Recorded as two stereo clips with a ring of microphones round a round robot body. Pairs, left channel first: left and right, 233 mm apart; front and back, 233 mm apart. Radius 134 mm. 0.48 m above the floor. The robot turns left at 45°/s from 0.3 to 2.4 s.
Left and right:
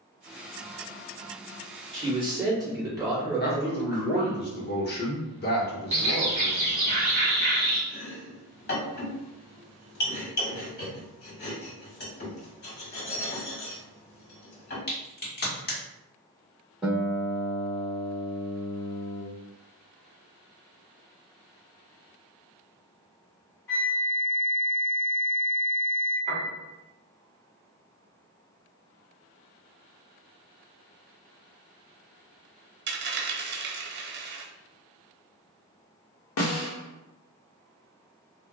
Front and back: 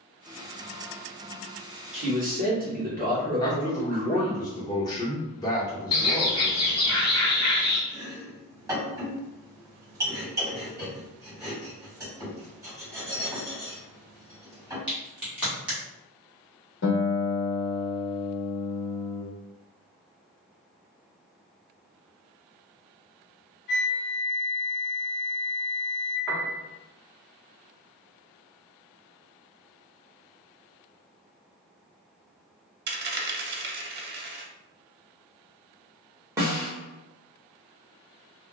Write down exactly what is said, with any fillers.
She was said to be the daughter of After the reward of his devotion, that of his love was to come.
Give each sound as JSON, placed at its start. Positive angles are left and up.
{"t": 1.9, "sound": "a man speaking", "azimuth_deg": -135, "distance_m": 1.5}
{"t": 3.4, "sound": "a man speaking", "azimuth_deg": 70, "distance_m": 0.9}
{"t": 5.9, "sound": "a bird", "azimuth_deg": -50, "distance_m": 1.2}
{"t": 7.9, "sound": "chopping", "azimuth_deg": 110, "distance_m": 1.8}
{"t": 14.9, "sound": "a crack", "azimuth_deg": 100, "distance_m": 1.8}
{"t": 16.8, "sound": "a guitar", "azimuth_deg": -5, "distance_m": 1.1}
{"t": 23.7, "sound": "a flute", "azimuth_deg": 15, "distance_m": 1.2}
{"t": 26.3, "sound": "a piano", "azimuth_deg": -75, "distance_m": 1.1}
{"t": 32.9, "sound": "a dropped coin", "azimuth_deg": -135, "distance_m": 0.5}
{"t": 36.4, "sound": "a snare drum", "azimuth_deg": 105, "distance_m": 1.0}